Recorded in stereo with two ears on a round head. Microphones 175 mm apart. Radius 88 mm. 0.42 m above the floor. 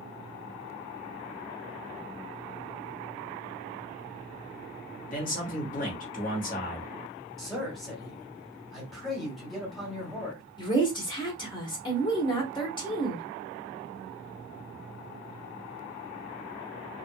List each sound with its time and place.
5.1 s a man speaking: 45° left (ahead or behind), 1.1 m
7.4 s a man speaking: centre (ahead or behind), 1.4 m
10.6 s a woman speaking: 25° left (ahead or behind), 1.0 m